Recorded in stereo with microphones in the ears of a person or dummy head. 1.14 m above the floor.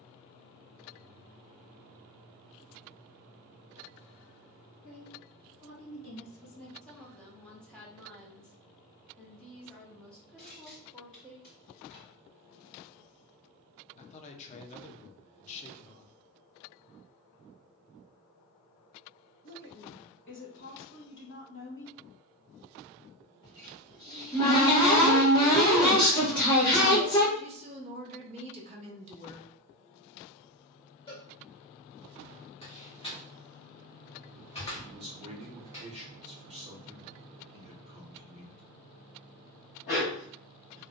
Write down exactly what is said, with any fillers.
Some of them once had minds, and these are the most pitiful for pity. I thought I'd try another room and shake it off. Look at me. Is it possible you do not know me? She soon ordered me to come into her. He was waiting with patience for something he had come to meet.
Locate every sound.
4.8 s a woman speaking: 75° left (ahead or behind), 1.6 m
6.8 s a woman speaking: 5° left (ahead or behind), 0.7 m
10.4 s crushing: 40° left (ahead or behind), 1.5 m
14.0 s a man speaking: 40° left (ahead or behind), 0.5 m
19.4 s a woman speaking: 55° left (ahead or behind), 0.9 m
23.4 s a cupboard door: 25° left (ahead or behind), 1.2 m
27.4 s a woman speaking: 25° right (ahead or behind), 0.7 m
31.1 s a cowbell: 25° left (ahead or behind), 1.2 m
32.6 s a door slam: 30° left (ahead or behind), 0.8 m
34.8 s a man speaking: 30° right (ahead or behind), 0.7 m
39.9 s a dog barking: 45° left (ahead or behind), 1.5 m